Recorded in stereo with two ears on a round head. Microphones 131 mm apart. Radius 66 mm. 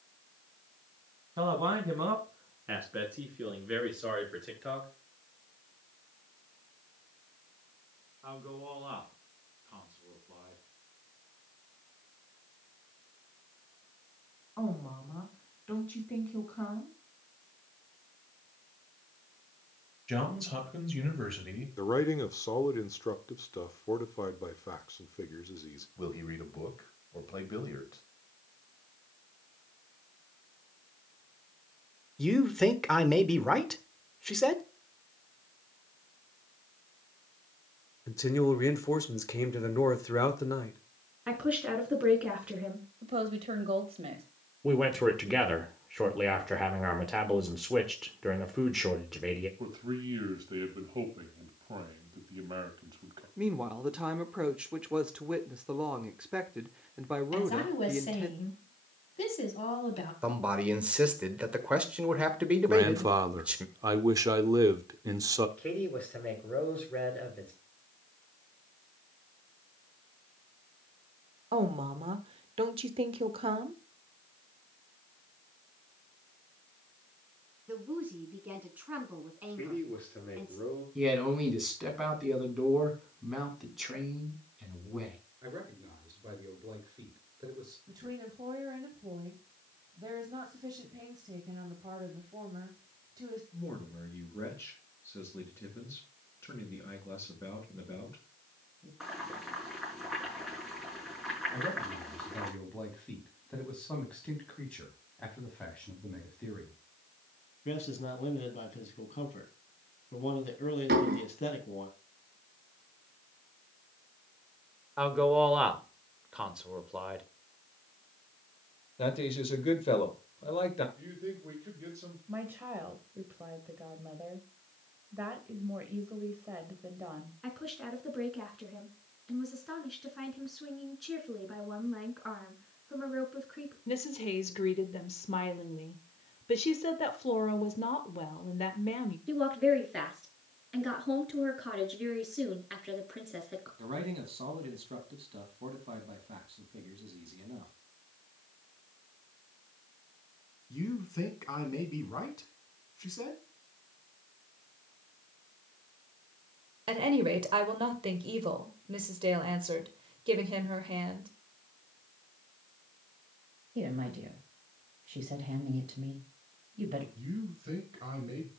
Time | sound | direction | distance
1.4 | a man speaking | 30° right (ahead or behind) | 3.5 m
8.2 | a man speaking | 10° right (ahead or behind) | 5.5 m
14.6 | a woman speaking | 10° left (ahead or behind) | 5.5 m
20.1 | a man speaking | 5° left (ahead or behind) | 7 m
21.8 | a man speaking | 25° left (ahead or behind) | 0.9 m
26.0 | a man speaking | 25° left (ahead or behind) | 2 m
32.2 | a man speaking | 5° left (ahead or behind) | 1.2 m
38.1 | a man speaking | 25° left (ahead or behind) | 1.4 m
41.3 | a woman speaking | 10° right (ahead or behind) | 5 m
43.0 | a woman speaking | 45° right (ahead or behind) | 2.5 m
44.6 | a man speaking | centre (ahead or behind) | 1.5 m
49.6 | a man speaking | 30° right (ahead or behind) | 3 m
53.4 | a woman speaking | 10° right (ahead or behind) | 0.8 m
57.3 | a woman speaking | 45° left (ahead or behind) | 4 m
60.2 | a man speaking | 10° right (ahead or behind) | 1.5 m
62.6 | a man speaking | 25° right (ahead or behind) | 1.0 m
65.6 | a man speaking | 10° left (ahead or behind) | 7 m
71.5 | a woman speaking | 40° right (ahead or behind) | 1.2 m
77.7 | a woman speaking | 10° right (ahead or behind) | 4 m
79.6 | a man speaking | 10° left (ahead or behind) | 7 m
81.0 | a man speaking | centre (ahead or behind) | 5 m
85.4 | a man speaking | 20° right (ahead or behind) | 7 m
87.9 | a woman speaking | 25° right (ahead or behind) | 2.5 m
93.5 | a man speaking | 20° left (ahead or behind) | 7 m
99.0 | boiling | centre (ahead or behind) | 6.5 m
101.5 | a man speaking | 10° left (ahead or behind) | 4 m
107.7 | a man speaking | 50° left (ahead or behind) | 3.5 m
110.9 | dishes clattering | 70° right (ahead or behind) | 2.5 m
115.0 | a man speaking | 5° right (ahead or behind) | 1.6 m
119.0 | a man speaking | 40° left (ahead or behind) | 2.0 m
121.0 | a man speaking | 20° right (ahead or behind) | 6.5 m
122.3 | a woman speaking | 15° right (ahead or behind) | 1.7 m
127.4 | a woman speaking | centre (ahead or behind) | 4.5 m
133.9 | a woman speaking | 45° left (ahead or behind) | 1.1 m
139.3 | a woman speaking | centre (ahead or behind) | 6 m
143.8 | a man speaking | 40° right (ahead or behind) | 3 m
150.7 | a man speaking | 25° left (ahead or behind) | 3.5 m
156.9 | a woman speaking | 40° right (ahead or behind) | 1.9 m
163.8 | a woman speaking | 45° right (ahead or behind) | 2.5 m
167.2 | a man speaking | 25° right (ahead or behind) | 6 m